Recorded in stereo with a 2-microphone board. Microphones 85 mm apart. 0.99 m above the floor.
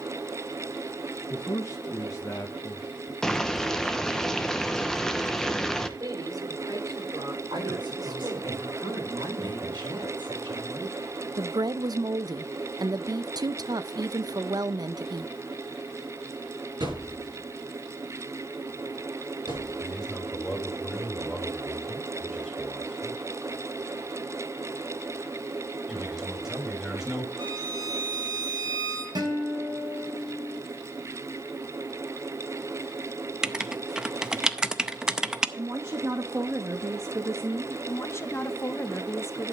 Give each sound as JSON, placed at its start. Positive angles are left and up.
{"t": 1.3, "sound": "a man speaking", "side_deg": 40, "distance_m": 0.9}
{"t": 3.2, "sound": "boiling", "side_deg": 10, "distance_m": 0.8}
{"t": 6.0, "sound": "a woman speaking", "side_deg": -55, "distance_m": 3.0}
{"t": 7.5, "sound": "a woman speaking", "side_deg": -65, "distance_m": 8.0}
{"t": 11.4, "sound": "a woman speaking", "side_deg": -55, "distance_m": 0.5}
{"t": 16.8, "sound": "a thud", "side_deg": -65, "distance_m": 7.0}
{"t": 19.8, "sound": "a man speaking", "side_deg": -5, "distance_m": 3.0}
{"t": 25.9, "sound": "a man speaking", "side_deg": -10, "distance_m": 5.0}
{"t": 27.4, "sound": "a violin", "side_deg": -50, "distance_m": 4.5}
{"t": 29.1, "sound": "a guitar", "side_deg": -55, "distance_m": 5.5}
{"t": 33.4, "sound": "writing", "side_deg": -10, "distance_m": 0.6}
{"t": 35.6, "sound": "a woman speaking", "side_deg": -40, "distance_m": 1.0}
{"t": 37.9, "sound": "a woman speaking", "side_deg": 35, "distance_m": 0.9}